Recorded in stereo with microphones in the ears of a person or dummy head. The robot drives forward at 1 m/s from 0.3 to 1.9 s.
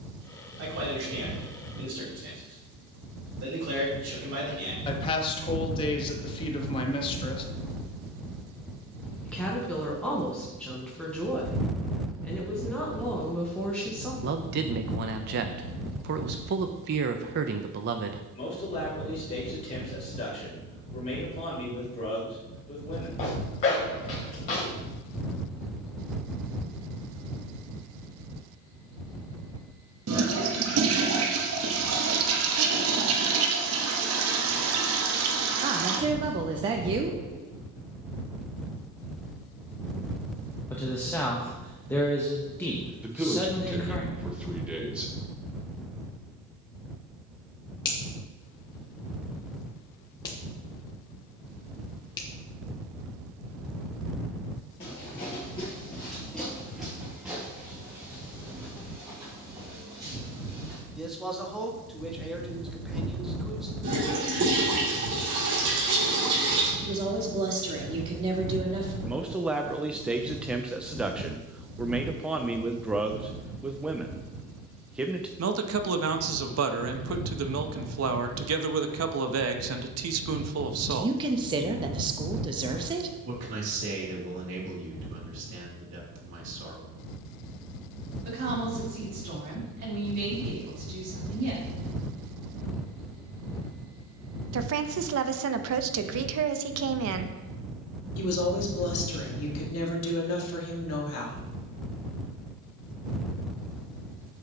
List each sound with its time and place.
0.6 s a man speaking: 80° right, 3 m; by 4.8 s 60° right (ahead or behind), 3.5 m
4.8 s a man speaking: 30° left (ahead or behind), 0.9 m
9.2 s a woman speaking: 10° left (ahead or behind), 1.2 m
14.2 s a man speaking: 45° right (ahead or behind), 0.5 m
18.3 s a man speaking: 40° left (ahead or behind), 3 m
23.2 s a zipper: 35° left (ahead or behind), 1.8 m
30.1 s a toilet flushing: 85° right, 1.1 m
35.6 s a woman speaking: 30° right (ahead or behind), 0.5 m
40.7 s a man speaking: 15° left (ahead or behind), 0.8 m
43.0 s a man speaking: 10° right (ahead or behind), 1.0 m
47.9 s a finger snap: 25° left (ahead or behind), 1.3 m
54.8 s footsteps: 25° left (ahead or behind), 1.9 m; by 60.8 s 25° right (ahead or behind), 3.5 m
61.0 s a man speaking: centre (ahead or behind), 1.1 m
63.8 s a toilet flushing: 55° right (ahead or behind), 2.5 m
66.8 s a woman speaking: 40° right (ahead or behind), 1.6 m
69.1 s a man speaking: 10° right (ahead or behind), 0.5 m
75.4 s a man speaking: 75° right (ahead or behind), 0.7 m
80.9 s a woman speaking: 25° right (ahead or behind), 0.7 m
83.2 s a man speaking: 70° right (ahead or behind), 2.5 m
88.2 s a woman speaking: 45° right (ahead or behind), 3 m
94.5 s a woman speaking: 80° right, 0.6 m
98.2 s a woman speaking: 85° left, 1.5 m